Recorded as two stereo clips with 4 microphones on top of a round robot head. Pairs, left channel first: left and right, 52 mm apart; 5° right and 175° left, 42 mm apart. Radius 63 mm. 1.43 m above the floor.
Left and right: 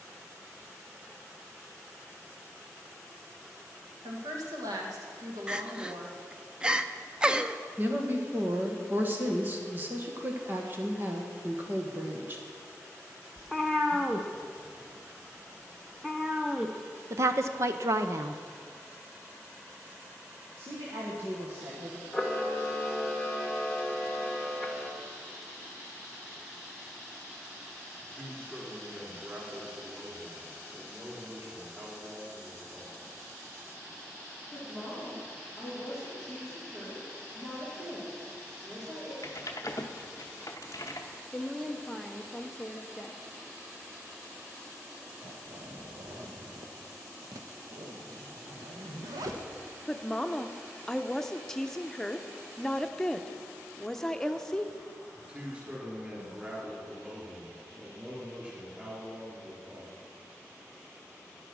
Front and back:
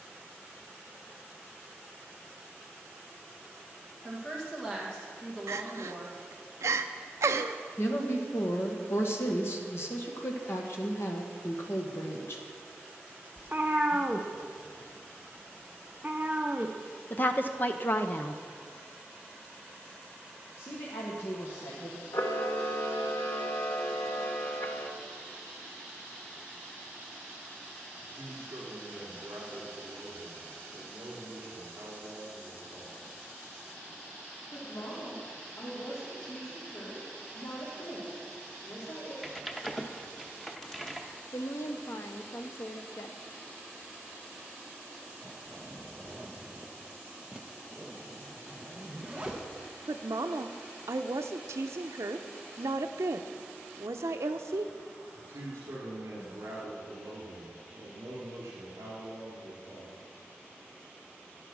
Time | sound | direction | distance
4.0 | a woman speaking | 85° right | 1.9 m
5.5 | crying | 165° right | 0.5 m
7.8 | a woman speaking | 35° right | 1.5 m
13.4 | a cat meowing | 165° right | 0.7 m
17.1 | a woman speaking | 55° right | 0.7 m
20.6 | a man speaking | 35° right | 1.5 m
22.1 | a camera shutter | 5° left | 1.2 m
28.0 | a man speaking | 130° right | 4 m
34.5 | a woman speaking | 25° right | 3.5 m
39.2 | typing on a keyboard | 80° left | 0.7 m
41.3 | a woman speaking | 5° left | 1.1 m
45.2 | a zipper | 100° right | 1.0 m
49.9 | a woman speaking | 170° left | 0.6 m
55.1 | a man speaking | 160° right | 4 m